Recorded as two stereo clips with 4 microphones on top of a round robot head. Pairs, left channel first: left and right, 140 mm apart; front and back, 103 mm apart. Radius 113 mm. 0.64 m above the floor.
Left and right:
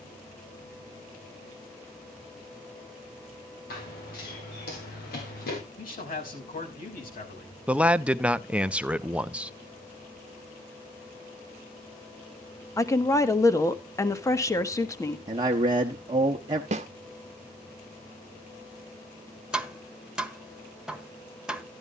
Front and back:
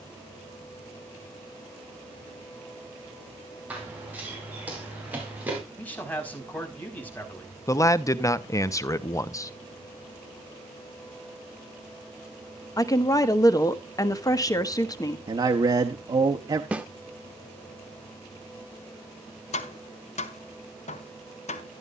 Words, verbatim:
We shall have some court beauties, Beverly. The lad did not answer at once. I can ride a little, and the fresh air suits me. And I read, oh, every...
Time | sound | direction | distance
3.7 | running footsteps | 105° left | 7.5 m
5.8 | a man speaking | 75° left | 5 m
7.7 | a man speaking | 15° right | 0.8 m
12.8 | a woman speaking | 35° left | 1.4 m
15.3 | a man speaking | 140° right | 0.9 m
16.7 | a snare drum | 100° right | 1.1 m
19.5 | tapping | 5° right | 1.4 m